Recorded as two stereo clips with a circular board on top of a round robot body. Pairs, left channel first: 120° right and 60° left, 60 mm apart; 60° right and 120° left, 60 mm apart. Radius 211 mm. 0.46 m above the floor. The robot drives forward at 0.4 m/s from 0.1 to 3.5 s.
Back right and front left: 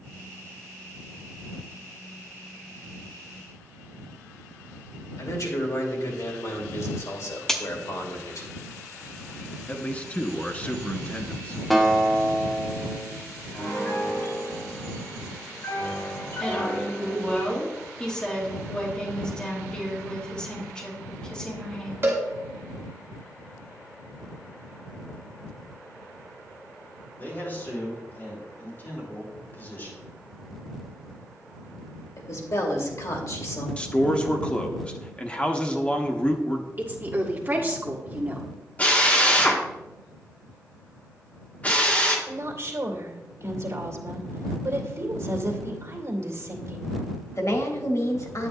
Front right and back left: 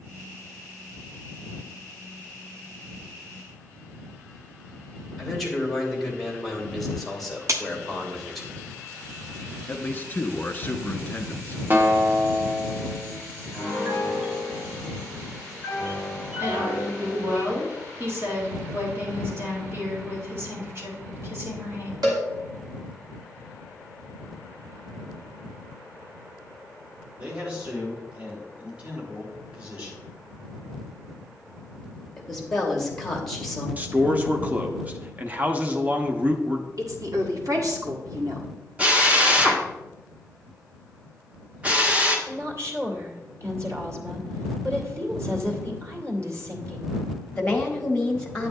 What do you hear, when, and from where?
5.2 s a man speaking: 145° right, 2.5 m
7.5 s a crack: 160° left, 0.6 m
9.7 s a man speaking: 85° right, 1.3 m
11.7 s a guitar: 150° left, 1.4 m
13.5 s a piano: 165° right, 3.5 m
16.4 s a woman speaking: 165° left, 3 m
22.0 s a cowbell: 110° left, 1.2 m
27.2 s a man speaking: 170° right, 3.5 m
32.2 s a woman speaking: 145° right, 2.5 m
33.8 s a man speaking: 175° left, 1.2 m
36.8 s a woman speaking: 115° left, 1.9 m
38.8 s a drill: straight behind, 1.8 m
42.3 s a woman speaking: 90° left, 2.5 m
47.3 s a woman speaking: 135° right, 2 m